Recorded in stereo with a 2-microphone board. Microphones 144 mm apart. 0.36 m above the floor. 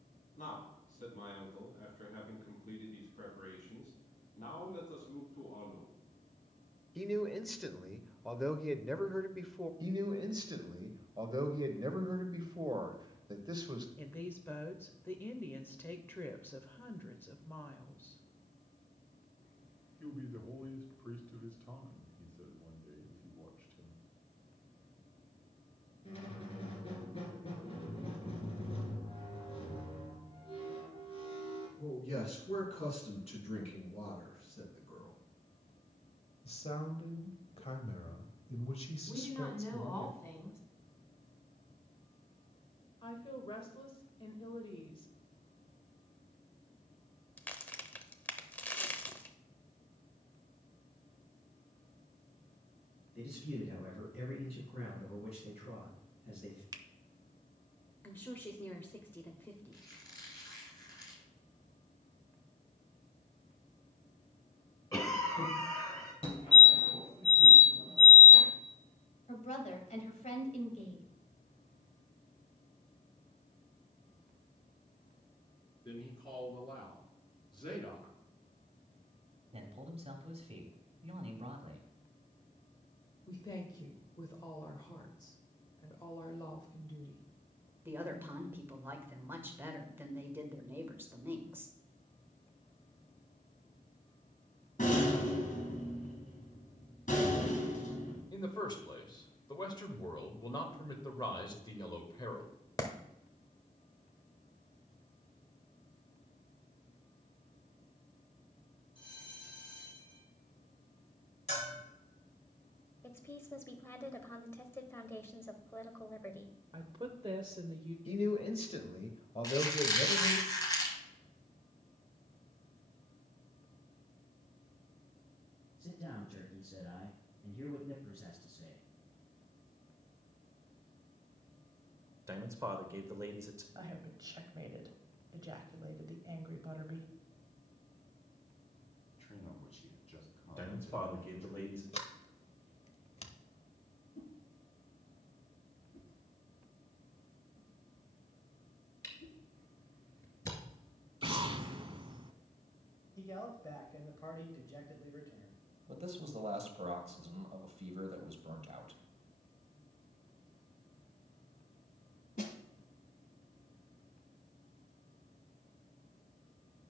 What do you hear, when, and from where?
0.4 s a man speaking: 60° left (ahead or behind), 3.5 m
7.0 s a man speaking: centre (ahead or behind), 0.8 m
9.8 s a man speaking: 30° right (ahead or behind), 1.2 m
14.0 s a woman speaking: 15° left (ahead or behind), 0.9 m
20.0 s a man speaking: 10° left (ahead or behind), 1.8 m
26.1 s a squeak: 45° left (ahead or behind), 2.5 m
31.8 s a man speaking: 45° left (ahead or behind), 5 m
36.4 s a man speaking: 45° left (ahead or behind), 1.3 m
39.1 s a woman speaking: 15° left (ahead or behind), 3 m
43.0 s a woman speaking: 40° left (ahead or behind), 1.2 m
47.4 s a crack: 10° left (ahead or behind), 0.7 m
53.1 s a man speaking: 45° left (ahead or behind), 4 m
56.7 s a finger snap: 30° right (ahead or behind), 0.8 m
58.0 s a woman speaking: 15° left (ahead or behind), 1.0 m
59.7 s a squeak: 25° left (ahead or behind), 3 m
64.9 s a cough: 25° left (ahead or behind), 4 m
66.2 s a fire alarm: 45° left (ahead or behind), 3 m
69.3 s a woman speaking: 55° left (ahead or behind), 2.0 m
75.8 s a man speaking: 35° left (ahead or behind), 4 m
79.5 s a man speaking: 45° right (ahead or behind), 1.4 m
83.3 s a woman speaking: 30° left (ahead or behind), 1.2 m
87.8 s a woman speaking: 15° right (ahead or behind), 1.5 m
94.8 s a rattle: 65° left (ahead or behind), 3 m
98.3 s a man speaking: 30° left (ahead or behind), 1.6 m
102.8 s a clap: 25° left (ahead or behind), 1.1 m
109.0 s a bell: 35° left (ahead or behind), 5 m
111.5 s a bell: 55° left (ahead or behind), 4.5 m
113.0 s a woman speaking: 20° left (ahead or behind), 1.2 m
116.7 s a woman speaking: 35° right (ahead or behind), 1.0 m
118.0 s a man speaking: 45° left (ahead or behind), 1.4 m
119.4 s a squeak: 25° left (ahead or behind), 2 m
125.8 s a man speaking: 20° left (ahead or behind), 4.5 m
132.3 s a man speaking: 20° right (ahead or behind), 1.2 m
133.8 s a woman speaking: 30° right (ahead or behind), 1.7 m
139.1 s a man speaking: 50° left (ahead or behind), 2.5 m
140.6 s a man speaking: 15° left (ahead or behind), 1.8 m
141.9 s a sliding door: 45° left (ahead or behind), 0.9 m
144.2 s a whoosh: 75° left (ahead or behind), 3 m
149.0 s a camera shutter: 20° left (ahead or behind), 2 m
151.2 s an explosion: 40° right (ahead or behind), 0.6 m
153.2 s a man speaking: 25° left (ahead or behind), 2 m
155.9 s a man speaking: 50° right (ahead or behind), 1.8 m
162.4 s a snare drum: 70° left (ahead or behind), 1.5 m